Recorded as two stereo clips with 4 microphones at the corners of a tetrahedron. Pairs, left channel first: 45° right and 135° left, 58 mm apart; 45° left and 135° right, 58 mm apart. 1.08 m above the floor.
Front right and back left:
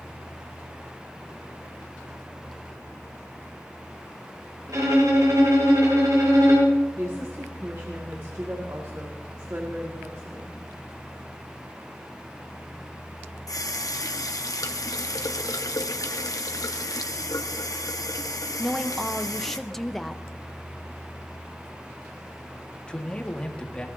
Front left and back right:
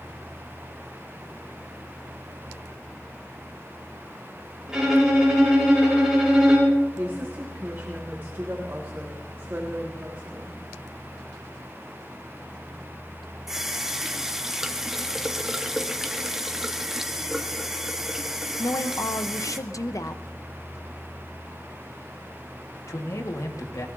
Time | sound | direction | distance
4.7 | a violin | 145° left | 6.5 m
7.0 | a woman speaking | 175° left | 1.8 m
13.5 | a running tap | 55° right | 1.1 m
18.6 | a woman speaking | 40° left | 0.8 m
22.9 | a man speaking | 30° left | 1.6 m